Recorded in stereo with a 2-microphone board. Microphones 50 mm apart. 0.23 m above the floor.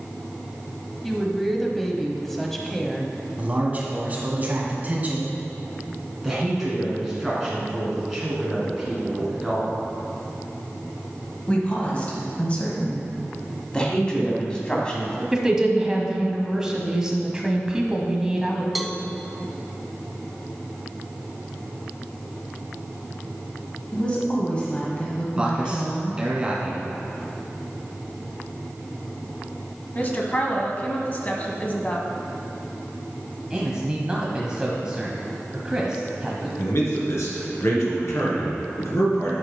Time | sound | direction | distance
1.0 | a woman speaking | 5° left (ahead or behind) | 1.0 m
3.4 | a man speaking | 30° right (ahead or behind) | 1.9 m
6.2 | a woman speaking | 5° right (ahead or behind) | 3 m
11.5 | a woman speaking | 25° left (ahead or behind) | 1.7 m
13.7 | a woman speaking | 20° left (ahead or behind) | 1.8 m
15.3 | a woman speaking | 10° right (ahead or behind) | 1.2 m
18.8 | a cowbell | centre (ahead or behind) | 0.5 m
23.9 | a woman speaking | 25° left (ahead or behind) | 1.2 m
25.4 | a man speaking | 20° right (ahead or behind) | 2 m
29.9 | a woman speaking | 35° left (ahead or behind) | 1.3 m
33.5 | a man speaking | 15° right (ahead or behind) | 1.0 m
36.6 | a man speaking | 65° left (ahead or behind) | 3 m